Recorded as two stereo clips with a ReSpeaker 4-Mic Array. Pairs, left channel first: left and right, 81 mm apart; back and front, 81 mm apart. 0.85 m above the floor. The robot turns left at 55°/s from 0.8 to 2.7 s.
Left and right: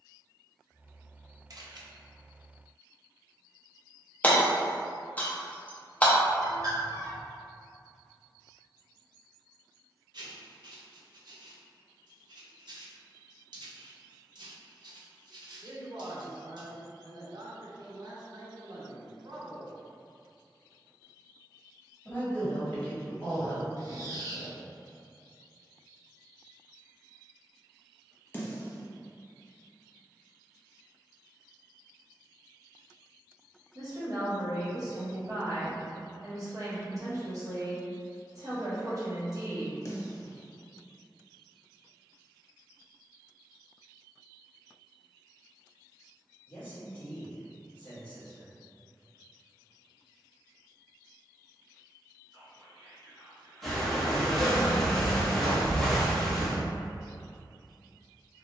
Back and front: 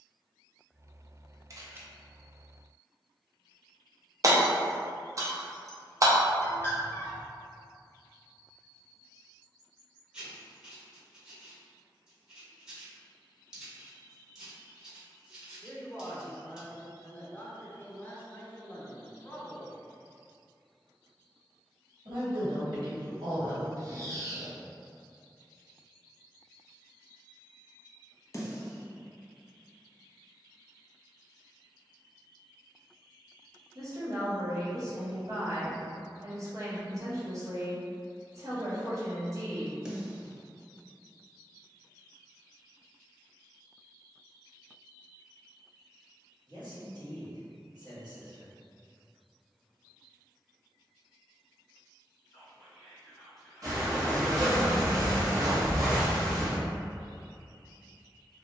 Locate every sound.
1.5 s a camera shutter: 50° right, 0.5 m; by 1.8 s 65° right, 0.5 m
4.2 s hammering: 25° left, 0.5 m
6.4 s a bird: 125° right, 0.8 m
10.1 s writing: 80° right, 0.8 m
15.6 s a man speaking: 115° right, 0.8 m
22.1 s a woman speaking: 20° left, 1.8 m
23.8 s a squeak: 45° right, 0.9 m
28.3 s a snare drum: 145° left, 0.8 m
33.8 s a woman speaking: 45° right, 1.1 m
39.9 s a snare drum: 75° left, 0.7 m
46.5 s a man speaking: 15° left, 1.6 m
52.3 s whispering: 90° right, 1.2 m
53.6 s breathing: straight ahead, 1.0 m